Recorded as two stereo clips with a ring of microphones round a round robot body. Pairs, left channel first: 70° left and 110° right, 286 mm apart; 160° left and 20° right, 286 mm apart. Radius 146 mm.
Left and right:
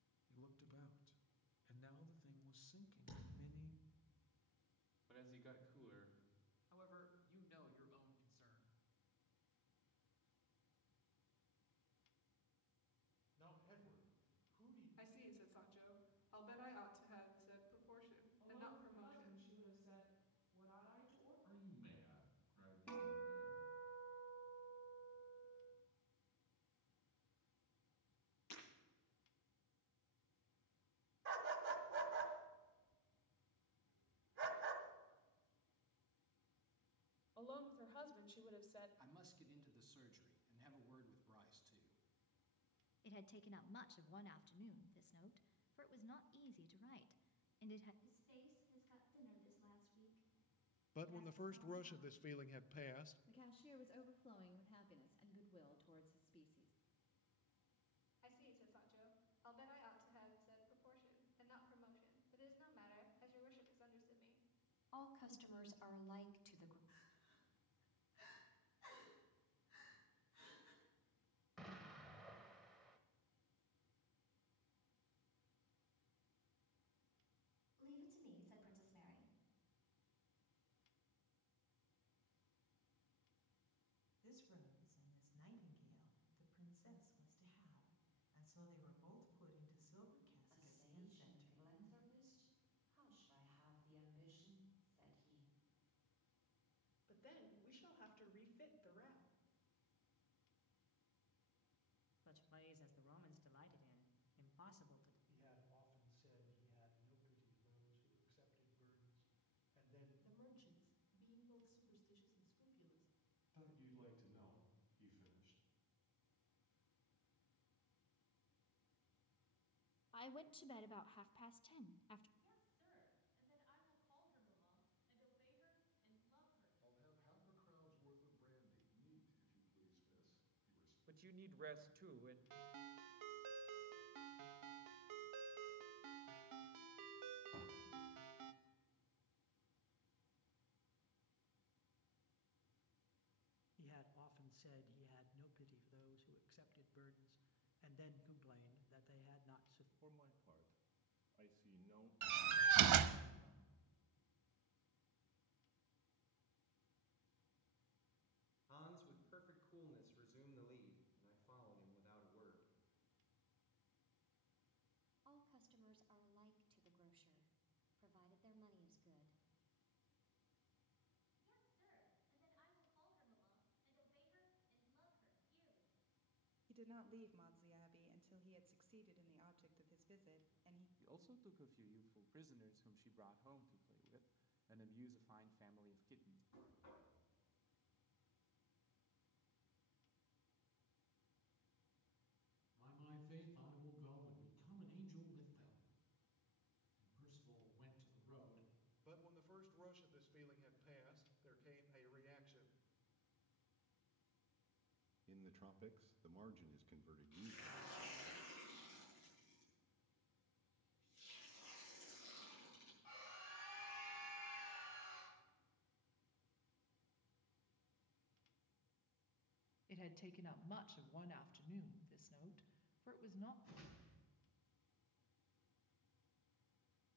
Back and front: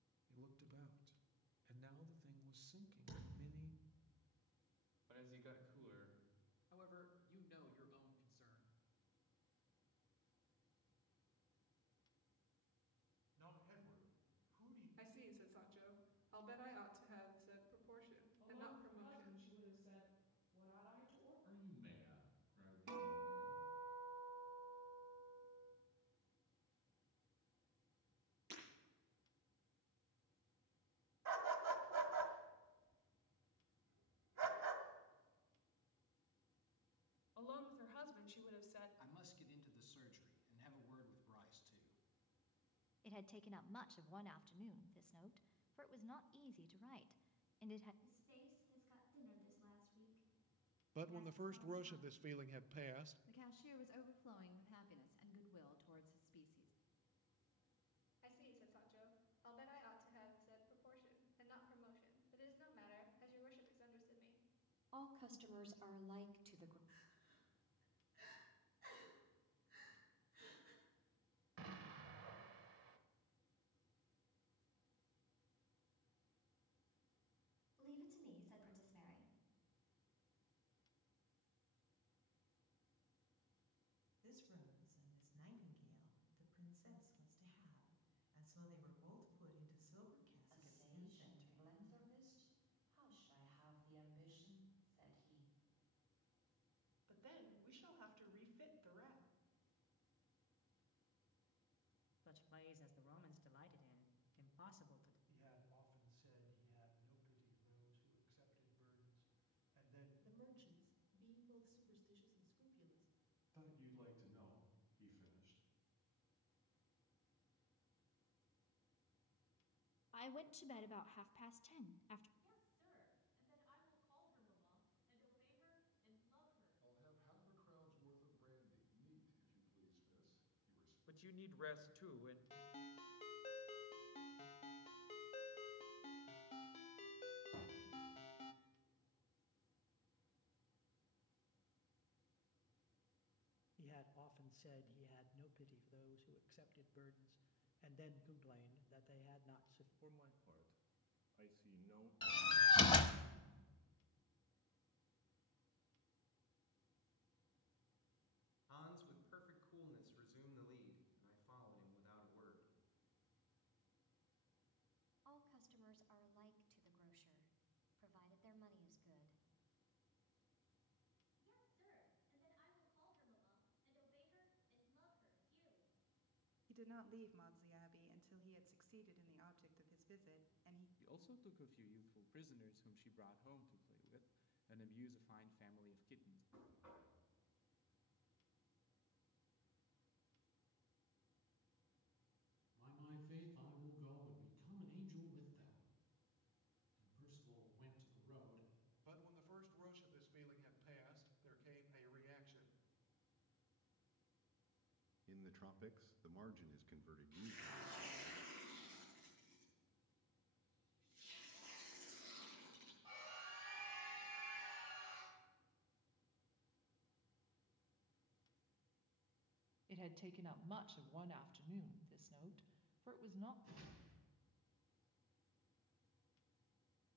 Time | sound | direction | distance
0.3 | a man speaking | 25° left | 1.2 m
3.1 | a thud | 5° left | 7 m
5.1 | a man speaking | 25° right | 3 m
6.7 | a man speaking | 100° left | 2 m
13.4 | a man speaking | 5° right | 4 m
15.0 | a woman speaking | 25° left | 2.5 m
18.4 | a woman speaking | 45° left | 5.5 m
21.4 | a man speaking | 35° left | 8.5 m
22.9 | a guitar | 20° right | 5 m
28.5 | breaking glass | 35° left | 9 m
31.2 | a dog barking | 60° right | 1.9 m
37.4 | a woman speaking | 140° left | 1.8 m
39.0 | a man speaking | 155° left | 1.6 m
43.0 | a woman speaking | 70° left | 0.7 m
48.0 | a woman speaking | 60° left | 8 m
51.0 | a man speaking | 25° left | 0.5 m
53.3 | a woman speaking | 140° left | 1.0 m
58.2 | a woman speaking | 100° left | 3.5 m
64.9 | a woman speaking | 50° left | 1.6 m
66.9 | crying | 35° left | 6 m
71.6 | an explosion | 20° right | 1.1 m
77.8 | a woman speaking | 70° left | 7 m
84.2 | a woman speaking | 20° left | 4 m
90.5 | a woman speaking | 25° right | 4.5 m
97.1 | a woman speaking | 5° left | 3 m
102.2 | a man speaking | 110° left | 1.3 m
105.3 | a man speaking | 5° right | 4 m
110.2 | a woman speaking | 25° left | 3.5 m
113.5 | a man speaking | 55° left | 7 m
120.1 | a woman speaking | 120° left | 0.6 m
122.4 | a woman speaking | 60° left | 7 m
126.8 | a man speaking | 10° left | 5 m
131.1 | a woman speaking | 170° right | 0.9 m
132.5 | a ringtone | 135° right | 0.9 m
137.5 | a thud | 50° left | 7 m
143.8 | a man speaking | 95° left | 1.0 m
150.0 | a man speaking | 65° right | 1.0 m
152.2 | a door slam | 130° right | 1.0 m
158.7 | a man speaking | 135° left | 3.5 m
165.2 | a woman speaking | 40° right | 1.6 m
171.4 | a woman speaking | 25° left | 8 m
176.7 | a woman speaking | 45° right | 1.2 m
181.0 | a man speaking | 175° left | 0.6 m
186.5 | knocking | 65° left | 7 m
192.8 | a man speaking | 25° left | 5.5 m
199.1 | a man speaking | 25° right | 2.5 m
205.3 | a man speaking | 50° right | 0.8 m
207.3 | tearing paper | 40° left | 9 m
213.0 | a scream | 50° left | 6 m
219.9 | a woman speaking | 35° left | 0.9 m
223.6 | a whoosh | 20° left | 5 m